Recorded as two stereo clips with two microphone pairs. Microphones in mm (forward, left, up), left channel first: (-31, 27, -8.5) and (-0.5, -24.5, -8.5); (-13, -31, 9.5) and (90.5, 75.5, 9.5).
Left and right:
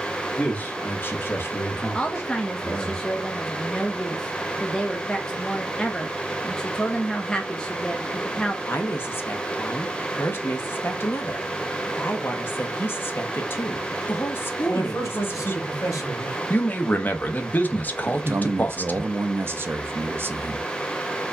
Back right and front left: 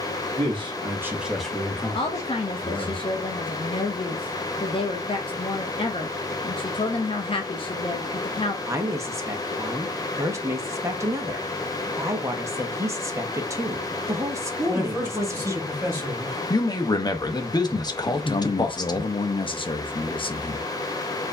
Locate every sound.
0.4 s a man speaking: 60° left, 1.1 m; by 3.0 s 170° left, 1.9 m
1.9 s a woman speaking: 170° right, 0.5 m
8.7 s a woman speaking: 100° left, 0.9 m
14.7 s a man speaking: 115° left, 2 m
16.5 s a man speaking: 170° left, 0.7 m
18.1 s a man speaking: 90° right, 0.5 m